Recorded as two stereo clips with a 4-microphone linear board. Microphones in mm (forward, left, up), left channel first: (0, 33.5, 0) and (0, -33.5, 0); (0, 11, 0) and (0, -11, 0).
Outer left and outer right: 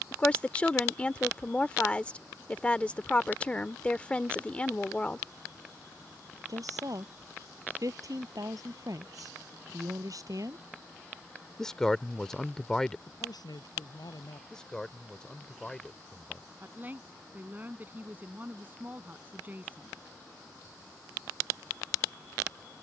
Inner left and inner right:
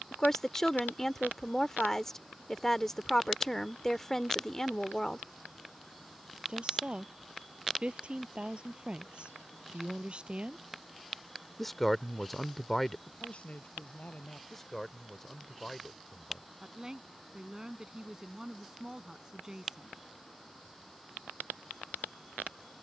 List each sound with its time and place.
0.1 s a woman speaking: 20° left (ahead or behind)
6.5 s a woman speaking: 60° right (ahead or behind)
11.6 s a man speaking: 10° left (ahead or behind)
13.1 s a man speaking: 75° left (ahead or behind)
14.5 s a man speaking: 10° left (ahead or behind)
16.6 s a woman speaking: 30° right (ahead or behind)